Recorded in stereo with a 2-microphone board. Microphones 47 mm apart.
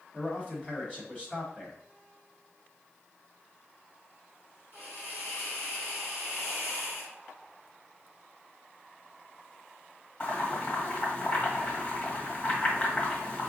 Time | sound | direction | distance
0.1 | a man speaking | 25° left (ahead or behind) | 1.9 m
4.7 | a hiss | 65° left (ahead or behind) | 2.5 m
10.2 | boiling | 40° left (ahead or behind) | 1.7 m